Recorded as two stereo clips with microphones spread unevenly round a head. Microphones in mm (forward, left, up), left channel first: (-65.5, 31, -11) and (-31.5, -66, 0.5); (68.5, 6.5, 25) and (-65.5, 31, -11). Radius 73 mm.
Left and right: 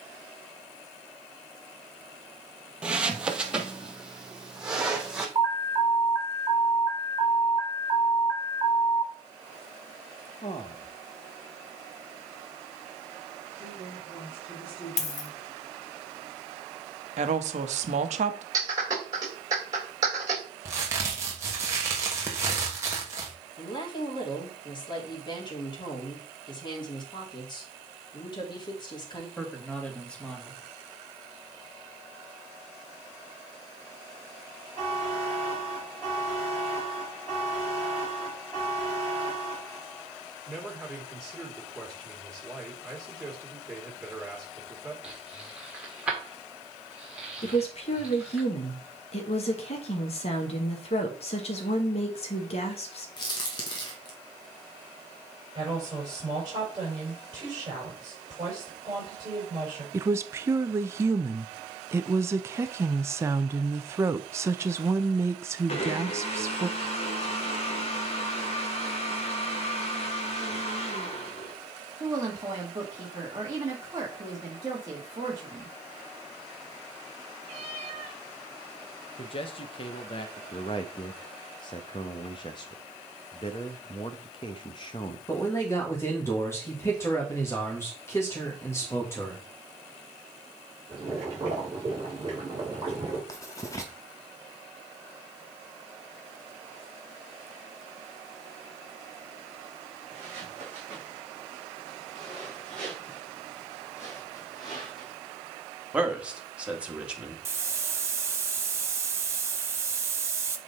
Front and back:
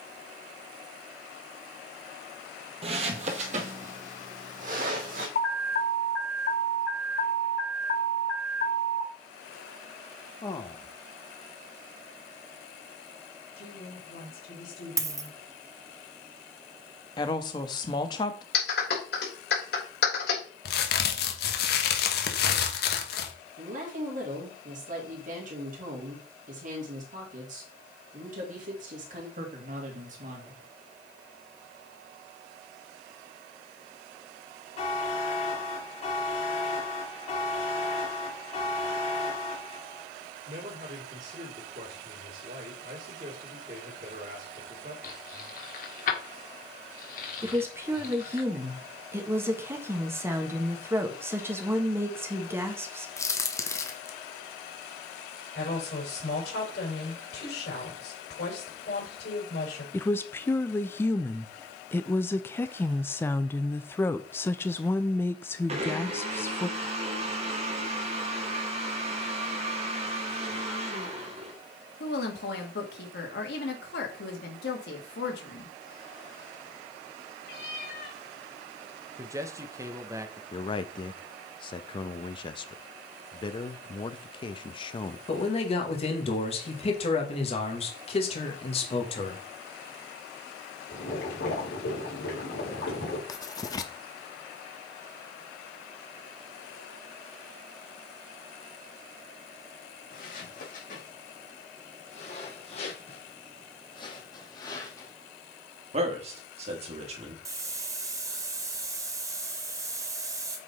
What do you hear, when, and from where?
2.8 s footsteps: 140° right, 1.3 m; by 5.2 s 150° right, 2.5 m
5.3 s an alarm: 5° right, 4 m
10.4 s a man speaking: 55° left, 0.8 m
13.6 s a woman speaking: 10° left, 3.5 m
15.0 s a dropped coin: 95° left, 1.0 m
17.2 s a woman speaking: 75° right, 1.0 m
18.5 s a clap: straight ahead, 4 m
20.6 s a crack: 5° left, 1.2 m
23.6 s a woman speaking: 150° left, 2.5 m
29.4 s a man speaking: 175° right, 2.5 m
34.8 s a buzzer: 25° left, 4 m
40.5 s a man speaking: 155° right, 2.5 m
45.0 s keys jangling: 10° left, 1.6 m
47.4 s a woman speaking: 105° left, 1.4 m
53.2 s a crack: 65° left, 1.2 m
55.5 s a woman speaking: 5° right, 4.5 m
59.9 s a woman speaking: 100° right, 0.5 m
65.7 s a blender: 130° left, 1.6 m
72.0 s a woman speaking: straight ahead, 2 m
77.4 s a cat meowing: 10° right, 3 m
79.2 s a man speaking: 115° left, 1.0 m
80.5 s a man speaking: 50° left, 0.7 m
85.3 s a man speaking: 40° left, 1.5 m
90.9 s boiling: straight ahead, 4 m
93.3 s writing: 40° left, 0.7 m
100.1 s footsteps: straight ahead, 3.5 m; by 105.1 s 50° left, 2.5 m
105.9 s a man speaking: 150° right, 1.8 m
107.5 s a hiss: 115° right, 1.1 m